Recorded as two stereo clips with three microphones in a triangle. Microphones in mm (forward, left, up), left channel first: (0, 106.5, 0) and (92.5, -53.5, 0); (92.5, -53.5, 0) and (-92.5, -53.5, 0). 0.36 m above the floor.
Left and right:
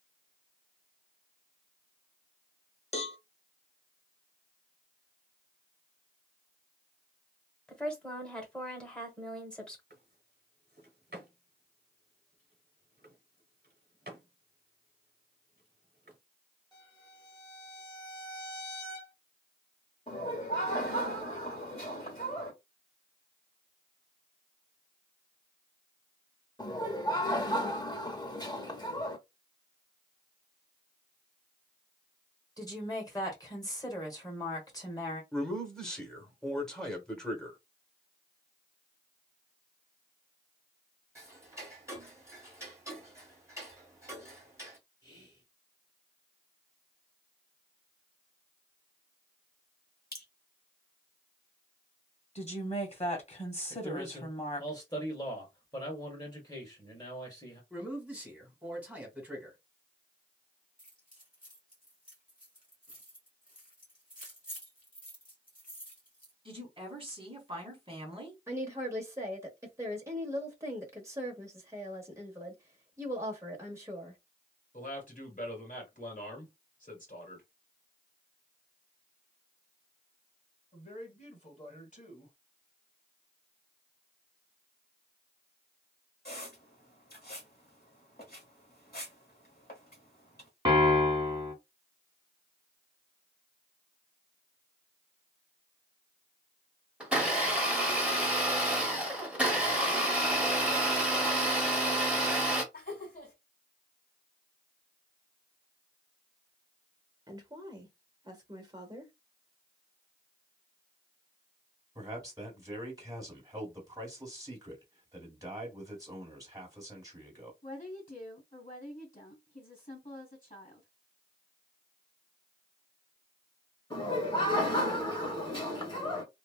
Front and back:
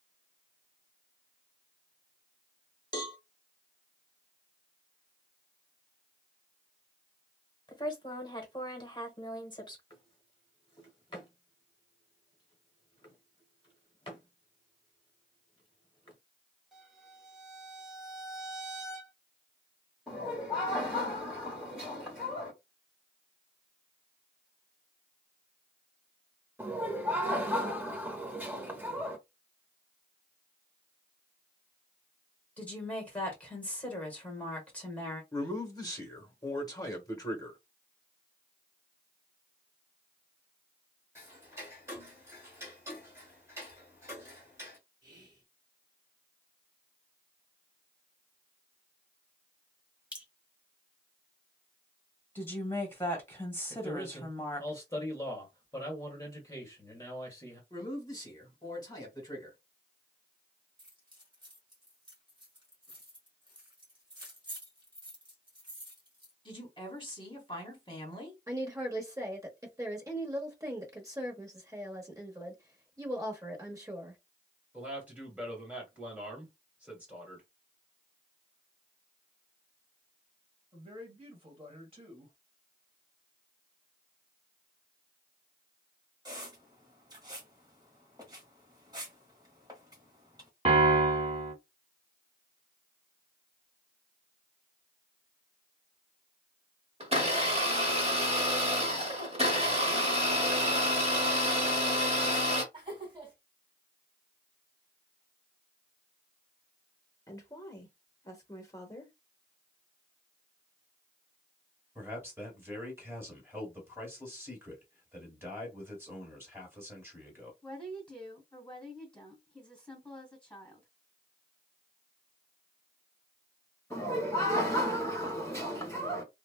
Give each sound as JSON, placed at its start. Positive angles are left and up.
{"t": 2.9, "sound": "a cowbell", "azimuth_deg": 65, "distance_m": 0.6}
{"t": 7.7, "sound": "a woman speaking", "azimuth_deg": 40, "distance_m": 1.1}
{"t": 9.9, "sound": "a drawer", "azimuth_deg": -60, "distance_m": 1.0}
{"t": 16.7, "sound": "a violin", "azimuth_deg": 90, "distance_m": 1.1}
{"t": 20.1, "sound": "laughter", "azimuth_deg": 100, "distance_m": 1.8}
{"t": 26.6, "sound": "laughter", "azimuth_deg": 120, "distance_m": 0.8}
{"t": 32.6, "sound": "a woman speaking", "azimuth_deg": 75, "distance_m": 1.5}
{"t": 35.3, "sound": "a man speaking", "azimuth_deg": 40, "distance_m": 0.9}
{"t": 41.1, "sound": "ticking", "azimuth_deg": -120, "distance_m": 1.5}
{"t": 45.0, "sound": "whispering", "azimuth_deg": 150, "distance_m": 1.4}
{"t": 50.1, "sound": "dripping", "azimuth_deg": 100, "distance_m": 1.1}
{"t": 52.4, "sound": "a woman speaking", "azimuth_deg": 75, "distance_m": 1.5}
{"t": 53.7, "sound": "a man speaking", "azimuth_deg": 65, "distance_m": 2.0}
{"t": 57.7, "sound": "a man speaking", "azimuth_deg": 5, "distance_m": 1.5}
{"t": 60.8, "sound": "keys jangling", "azimuth_deg": 125, "distance_m": 1.2}
{"t": 66.5, "sound": "a woman speaking", "azimuth_deg": -35, "distance_m": 1.4}
{"t": 68.5, "sound": "a woman speaking", "azimuth_deg": -120, "distance_m": 0.9}
{"t": 74.7, "sound": "a man speaking", "azimuth_deg": 100, "distance_m": 2.0}
{"t": 80.7, "sound": "a man speaking", "azimuth_deg": 140, "distance_m": 1.8}
{"t": 86.2, "sound": "a squeak", "azimuth_deg": 120, "distance_m": 1.3}
{"t": 90.7, "sound": "a piano", "azimuth_deg": -125, "distance_m": 1.0}
{"t": 97.0, "sound": "a blender", "azimuth_deg": -140, "distance_m": 1.1}
{"t": 102.7, "sound": "laughter", "azimuth_deg": 120, "distance_m": 2.0}
{"t": 107.3, "sound": "a woman speaking", "azimuth_deg": -40, "distance_m": 1.0}
{"t": 112.0, "sound": "a man speaking", "azimuth_deg": -110, "distance_m": 1.7}
{"t": 117.6, "sound": "a woman speaking", "azimuth_deg": 85, "distance_m": 2.0}
{"t": 123.9, "sound": "laughter", "azimuth_deg": 70, "distance_m": 1.8}